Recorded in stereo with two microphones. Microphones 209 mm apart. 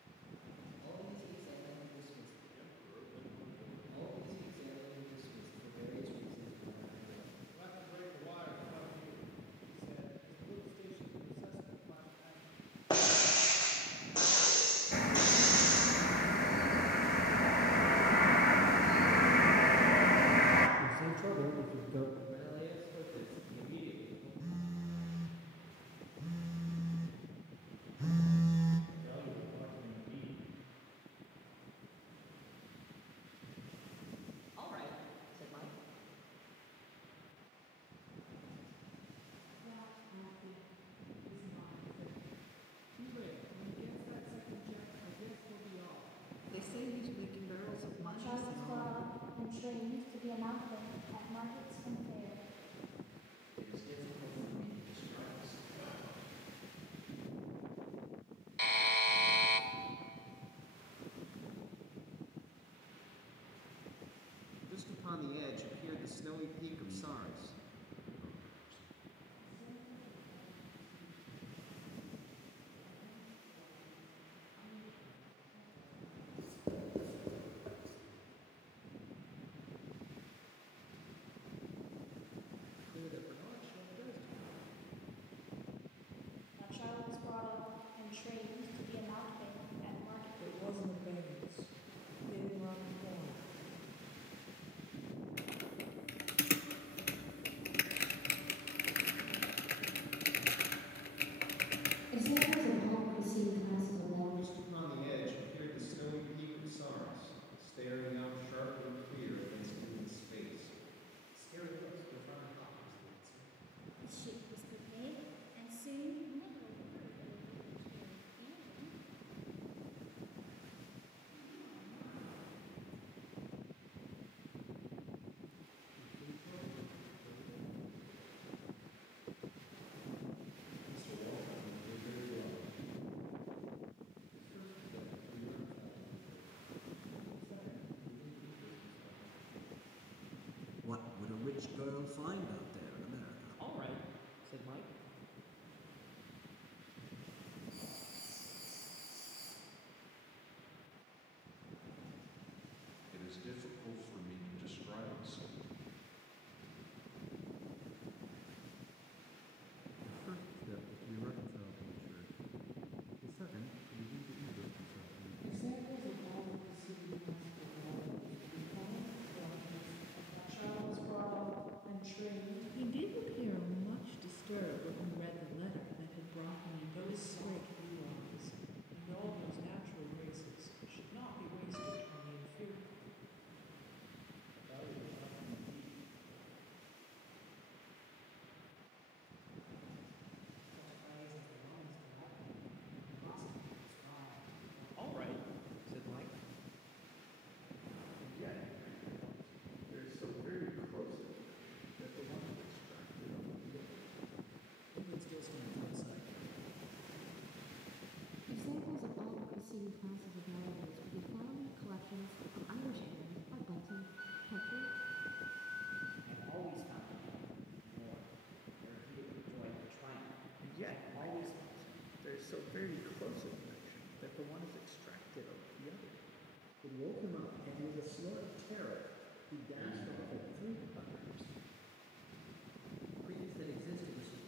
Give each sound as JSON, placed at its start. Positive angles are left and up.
{"t": 0.8, "sound": "a man speaking", "side_deg": 65, "distance_m": 4.5}
{"t": 2.5, "sound": "a man speaking", "side_deg": 0, "distance_m": 4.5}
{"t": 3.9, "sound": "a man speaking", "side_deg": -75, "distance_m": 5.5}
{"t": 7.5, "sound": "a man speaking", "side_deg": 35, "distance_m": 3.5}
{"t": 12.9, "sound": "breaking glass", "side_deg": 20, "distance_m": 2.5}
{"t": 14.9, "sound": "a bird", "side_deg": 50, "distance_m": 1.3}
{"t": 20.8, "sound": "a man speaking", "side_deg": -40, "distance_m": 3.0}
{"t": 22.2, "sound": "a man speaking", "side_deg": 20, "distance_m": 3.0}
{"t": 24.4, "sound": "a phone buzzing", "side_deg": -15, "distance_m": 1.2}
{"t": 28.9, "sound": "a man speaking", "side_deg": -70, "distance_m": 5.5}
{"t": 34.6, "sound": "a woman speaking", "side_deg": 5, "distance_m": 5.5}
{"t": 39.6, "sound": "a woman speaking", "side_deg": -60, "distance_m": 3.5}
{"t": 43.0, "sound": "a man speaking", "side_deg": -35, "distance_m": 1.5}
{"t": 46.5, "sound": "a woman speaking", "side_deg": 25, "distance_m": 1.7}
{"t": 48.0, "sound": "a woman speaking", "side_deg": -15, "distance_m": 6.5}
{"t": 53.6, "sound": "a man speaking", "side_deg": -60, "distance_m": 5.0}
{"t": 55.8, "sound": "whispering", "side_deg": -35, "distance_m": 3.0}
{"t": 58.6, "sound": "a buzzer", "side_deg": -55, "distance_m": 0.6}
{"t": 64.7, "sound": "a man speaking", "side_deg": -20, "distance_m": 1.2}
{"t": 66.8, "sound": "a man speaking", "side_deg": 25, "distance_m": 1.3}
{"t": 69.4, "sound": "a woman speaking", "side_deg": 45, "distance_m": 6.5}
{"t": 76.4, "sound": "writing", "side_deg": -30, "distance_m": 2.0}
{"t": 82.8, "sound": "a man speaking", "side_deg": -25, "distance_m": 2.0}
{"t": 86.6, "sound": "a woman speaking", "side_deg": 40, "distance_m": 3.0}
{"t": 90.4, "sound": "a woman speaking", "side_deg": 10, "distance_m": 3.0}
{"t": 95.4, "sound": "typing on a keyboard", "side_deg": 55, "distance_m": 0.5}
{"t": 102.1, "sound": "a woman speaking", "side_deg": 55, "distance_m": 5.5}
{"t": 104.3, "sound": "a man speaking", "side_deg": 70, "distance_m": 4.5}
{"t": 111.3, "sound": "a man speaking", "side_deg": -70, "distance_m": 5.5}
{"t": 114.0, "sound": "a woman speaking", "side_deg": -40, "distance_m": 2.0}
{"t": 116.2, "sound": "a woman speaking", "side_deg": -15, "distance_m": 3.5}
{"t": 121.3, "sound": "a woman speaking", "side_deg": 35, "distance_m": 4.0}
{"t": 126.0, "sound": "a man speaking", "side_deg": 65, "distance_m": 3.0}
{"t": 130.9, "sound": "a man speaking", "side_deg": 65, "distance_m": 5.0}
{"t": 134.3, "sound": "a man speaking", "side_deg": 45, "distance_m": 5.0}
{"t": 140.8, "sound": "a man speaking", "side_deg": -20, "distance_m": 1.3}
{"t": 143.6, "sound": "a woman speaking", "side_deg": -25, "distance_m": 2.5}
{"t": 147.7, "sound": "writing", "side_deg": 50, "distance_m": 4.5}
{"t": 153.1, "sound": "a man speaking", "side_deg": 0, "distance_m": 5.0}
{"t": 160.1, "sound": "a man speaking", "side_deg": -15, "distance_m": 1.1}
{"t": 165.4, "sound": "a woman speaking", "side_deg": 35, "distance_m": 6.5}
{"t": 170.3, "sound": "a woman speaking", "side_deg": 65, "distance_m": 5.0}
{"t": 172.8, "sound": "a woman speaking", "side_deg": 35, "distance_m": 1.4}
{"t": 176.9, "sound": "a woman speaking", "side_deg": 35, "distance_m": 3.0}
{"t": 181.7, "sound": "a doorbell", "side_deg": -5, "distance_m": 1.5}
{"t": 184.6, "sound": "a man speaking", "side_deg": -40, "distance_m": 5.0}
{"t": 190.7, "sound": "a man speaking", "side_deg": -75, "distance_m": 6.5}
{"t": 195.0, "sound": "a woman speaking", "side_deg": 5, "distance_m": 2.0}
{"t": 198.2, "sound": "a man speaking", "side_deg": 15, "distance_m": 6.5}
{"t": 204.9, "sound": "a man speaking", "side_deg": 40, "distance_m": 2.0}
{"t": 208.5, "sound": "a woman speaking", "side_deg": -20, "distance_m": 1.1}
{"t": 213.9, "sound": "a flute", "side_deg": -5, "distance_m": 5.0}
{"t": 216.3, "sound": "a man speaking", "side_deg": -35, "distance_m": 3.0}
{"t": 220.6, "sound": "a man speaking", "side_deg": 20, "distance_m": 1.6}
{"t": 226.8, "sound": "a man speaking", "side_deg": -30, "distance_m": 1.4}
{"t": 229.8, "sound": "a man speaking", "side_deg": -5, "distance_m": 6.5}
{"t": 233.2, "sound": "a man speaking", "side_deg": -10, "distance_m": 1.9}